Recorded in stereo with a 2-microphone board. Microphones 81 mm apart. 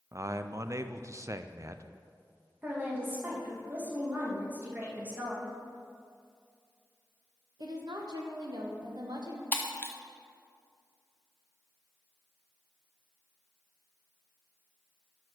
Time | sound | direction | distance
0.1 | a man speaking | 40° right (ahead or behind) | 0.5 m
2.6 | a woman speaking | 25° right (ahead or behind) | 2 m
7.6 | a woman speaking | 60° right (ahead or behind) | 1.1 m
9.5 | breaking glass | 25° left (ahead or behind) | 0.8 m